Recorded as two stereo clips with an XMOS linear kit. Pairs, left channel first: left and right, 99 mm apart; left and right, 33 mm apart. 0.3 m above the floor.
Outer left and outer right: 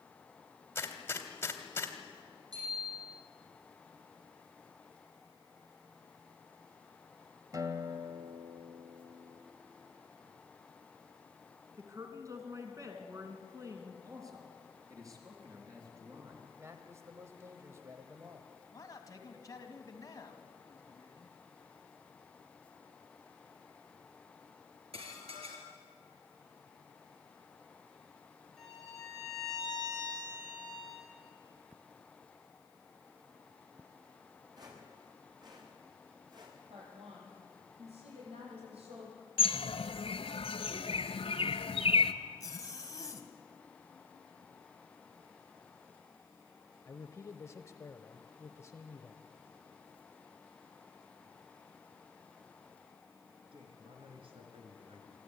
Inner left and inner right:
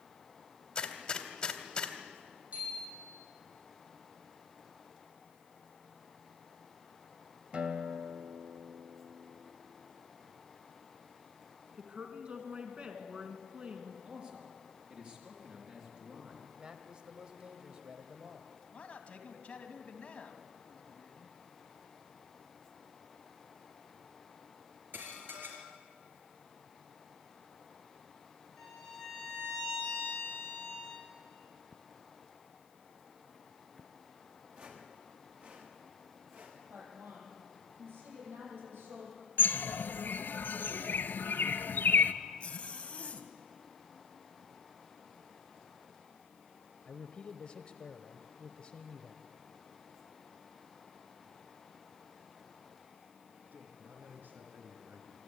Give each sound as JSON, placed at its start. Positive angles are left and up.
{"t": 0.8, "sound": "a gunshot", "side_deg": 25, "distance_m": 1.9}
{"t": 2.5, "sound": "a bicycle bell", "side_deg": -45, "distance_m": 9.5}
{"t": 7.5, "sound": "a guitar", "side_deg": -35, "distance_m": 1.7}
{"t": 11.8, "sound": "a woman speaking", "side_deg": -35, "distance_m": 2.5}
{"t": 14.1, "sound": "a man speaking", "side_deg": -35, "distance_m": 4.0}
{"t": 16.6, "sound": "a man speaking", "side_deg": -30, "distance_m": 1.6}
{"t": 18.7, "sound": "a man speaking", "side_deg": 35, "distance_m": 2.5}
{"t": 24.9, "sound": "dishes clattering", "side_deg": -80, "distance_m": 4.0}
{"t": 28.6, "sound": "a violin", "side_deg": 5, "distance_m": 6.5}
{"t": 34.6, "sound": "footsteps", "side_deg": -40, "distance_m": 6.5}
{"t": 36.7, "sound": "a woman speaking", "side_deg": -85, "distance_m": 9.0}
{"t": 39.4, "sound": "a bird", "side_deg": 75, "distance_m": 1.0}
{"t": 42.4, "sound": "a zipper", "side_deg": 35, "distance_m": 1.7}
{"t": 46.9, "sound": "a man speaking", "side_deg": 30, "distance_m": 1.0}
{"t": 53.5, "sound": "a man speaking", "side_deg": -65, "distance_m": 4.5}